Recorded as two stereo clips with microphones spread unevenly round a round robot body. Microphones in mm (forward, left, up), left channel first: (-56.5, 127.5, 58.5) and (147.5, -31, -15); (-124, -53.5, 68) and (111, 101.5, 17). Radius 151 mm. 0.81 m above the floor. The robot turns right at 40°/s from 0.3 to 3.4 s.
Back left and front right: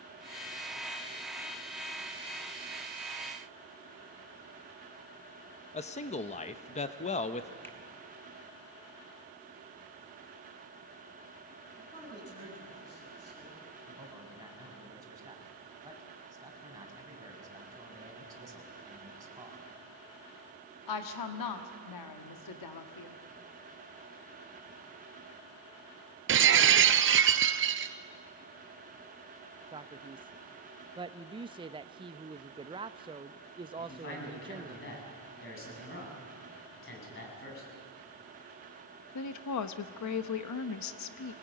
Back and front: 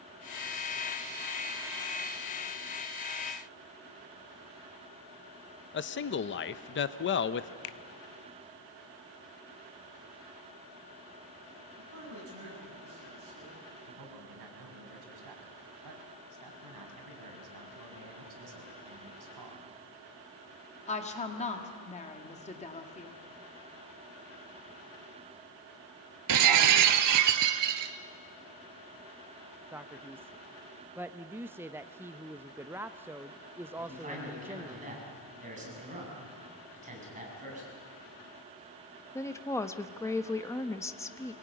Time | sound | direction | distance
5.7 | a man speaking | 145° right | 0.8 m
7.6 | a finger snap | 130° right | 0.6 m
11.8 | a man speaking | 75° left | 9 m
13.9 | a man speaking | 40° left | 5 m
20.9 | a woman speaking | 145° left | 1.6 m
26.3 | breaking glass | 10° left | 1.1 m
29.7 | a man speaking | 25° right | 0.5 m
33.8 | a man speaking | 100° left | 7 m
39.1 | a woman speaking | 130° left | 1.0 m